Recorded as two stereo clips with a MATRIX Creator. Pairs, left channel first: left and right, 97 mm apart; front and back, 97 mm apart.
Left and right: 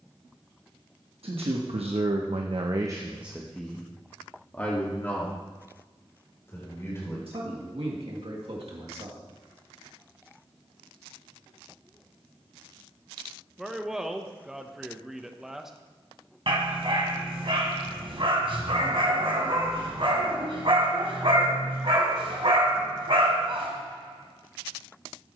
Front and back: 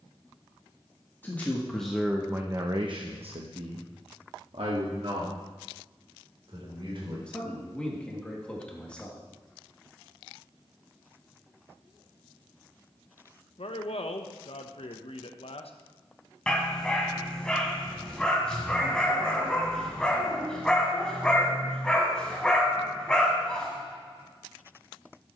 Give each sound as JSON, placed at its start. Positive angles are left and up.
{"t": 1.2, "sound": "a man speaking", "azimuth_deg": -70, "distance_m": 1.3}
{"t": 7.3, "sound": "a man speaking", "azimuth_deg": -80, "distance_m": 2.5}
{"t": 13.6, "sound": "a man speaking", "azimuth_deg": -5, "distance_m": 0.9}
{"t": 16.5, "sound": "a dog barking", "azimuth_deg": -80, "distance_m": 1.8}